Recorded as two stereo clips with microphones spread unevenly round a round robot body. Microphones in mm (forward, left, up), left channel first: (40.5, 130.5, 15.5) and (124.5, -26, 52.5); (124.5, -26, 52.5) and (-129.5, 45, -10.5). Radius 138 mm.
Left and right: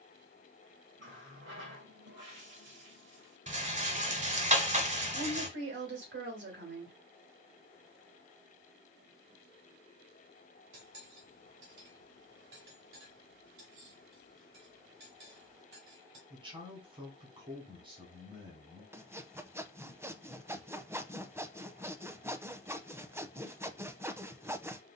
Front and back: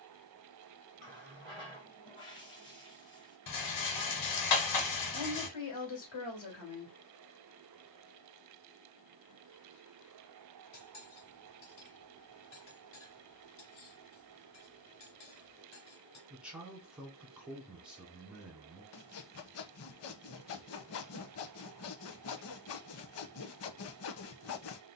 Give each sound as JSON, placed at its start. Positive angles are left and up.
{"t": 1.0, "sound": "a running tap", "azimuth_deg": -95, "distance_m": 1.8}
{"t": 3.5, "sound": "a rattle", "azimuth_deg": -15, "distance_m": 1.4}
{"t": 5.1, "sound": "a woman speaking", "azimuth_deg": -55, "distance_m": 2.5}
{"t": 10.7, "sound": "cutlery clinking", "azimuth_deg": -55, "distance_m": 2.5}
{"t": 16.3, "sound": "a man speaking", "azimuth_deg": -130, "distance_m": 1.4}
{"t": 18.9, "sound": "sawing", "azimuth_deg": 10, "distance_m": 0.6}